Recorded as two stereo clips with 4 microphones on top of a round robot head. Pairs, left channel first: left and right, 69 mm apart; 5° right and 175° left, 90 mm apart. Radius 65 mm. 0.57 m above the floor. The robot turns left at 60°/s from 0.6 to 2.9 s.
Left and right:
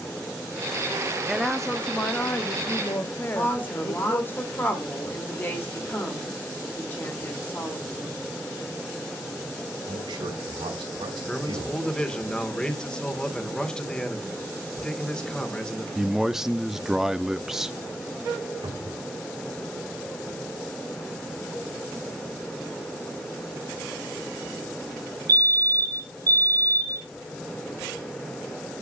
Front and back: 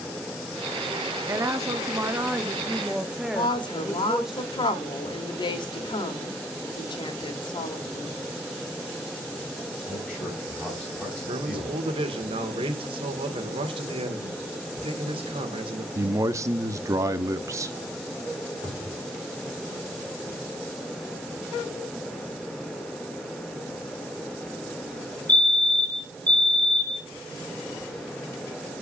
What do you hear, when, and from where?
1.3 s a woman speaking: 165° right, 0.8 m; by 4.3 s 95° left, 0.8 m
3.4 s a woman speaking: 25° left, 2 m
9.9 s a man speaking: 90° right, 5 m
11.3 s a man speaking: 165° left, 1.7 m
15.9 s a man speaking: 170° right, 0.7 m
18.6 s a cupboard door: 60° right, 6.5 m
25.3 s a fire alarm: 80° right, 3 m